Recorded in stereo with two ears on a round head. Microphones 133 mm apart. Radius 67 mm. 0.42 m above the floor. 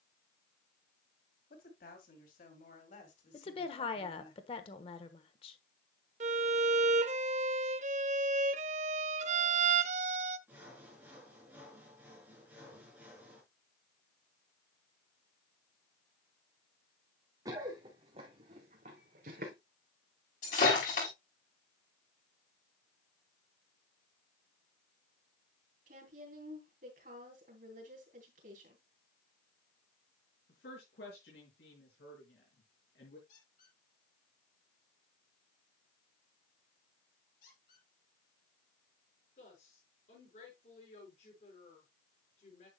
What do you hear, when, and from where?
1.5 s a woman speaking: 65° left (ahead or behind), 3 m; by 4.3 s 35° left (ahead or behind), 2.5 m
3.3 s a woman speaking: 35° left (ahead or behind), 1.2 m
6.2 s a violin: 45° right (ahead or behind), 0.5 m
10.5 s sawing: 10° right (ahead or behind), 4 m
17.4 s running footsteps: 25° right (ahead or behind), 2.5 m; by 19.5 s 60° right (ahead or behind), 3 m
20.4 s breaking glass: 55° left (ahead or behind), 7 m
25.9 s a woman speaking: 55° right (ahead or behind), 3 m
30.5 s a woman speaking: 75° left (ahead or behind), 5.5 m
33.3 s a squeak: 60° left (ahead or behind), 6.5 m
39.4 s a woman speaking: 45° left (ahead or behind), 6 m